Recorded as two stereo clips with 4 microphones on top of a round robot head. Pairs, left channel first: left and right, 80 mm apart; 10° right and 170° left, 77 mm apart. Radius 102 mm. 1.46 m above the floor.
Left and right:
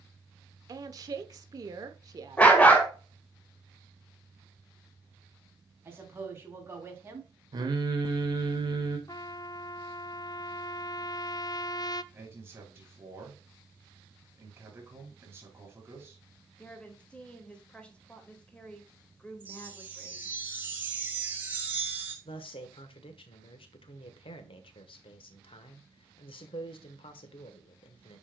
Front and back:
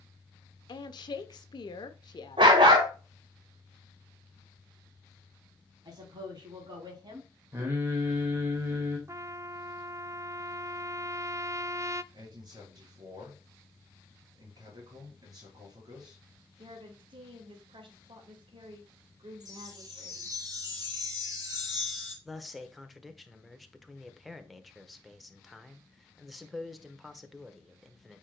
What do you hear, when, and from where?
0.7 s a woman speaking: 45° right, 0.9 m
2.4 s a dog barking: 160° left, 1.9 m
5.8 s a woman speaking: 150° right, 3.5 m
7.5 s singing: 125° right, 2.0 m
9.1 s a trumpet: 120° left, 0.5 m
12.1 s a man speaking: 150° right, 5 m
16.6 s a woman speaking: 165° left, 2 m
19.4 s a chime: 145° right, 0.6 m
22.2 s a man speaking: 80° left, 1.3 m